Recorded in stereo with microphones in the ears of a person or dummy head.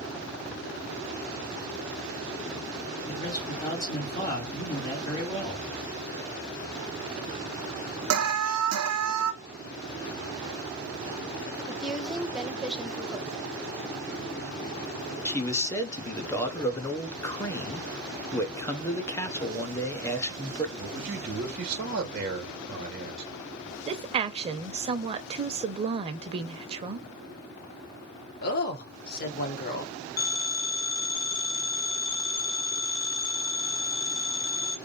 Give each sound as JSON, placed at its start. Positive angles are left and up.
{"t": 3.1, "sound": "a man speaking", "side_deg": 20, "distance_m": 2.5}
{"t": 8.1, "sound": "an alarm", "side_deg": -75, "distance_m": 0.8}
{"t": 11.7, "sound": "a woman speaking", "side_deg": 0, "distance_m": 0.6}
{"t": 15.2, "sound": "a man speaking", "side_deg": 15, "distance_m": 1.1}
{"t": 20.8, "sound": "a man speaking", "side_deg": -50, "distance_m": 1.8}
{"t": 23.9, "sound": "a woman speaking", "side_deg": -30, "distance_m": 0.7}
{"t": 28.4, "sound": "a woman speaking", "side_deg": 50, "distance_m": 1.3}
{"t": 30.2, "sound": "a phone ringing", "side_deg": 65, "distance_m": 1.8}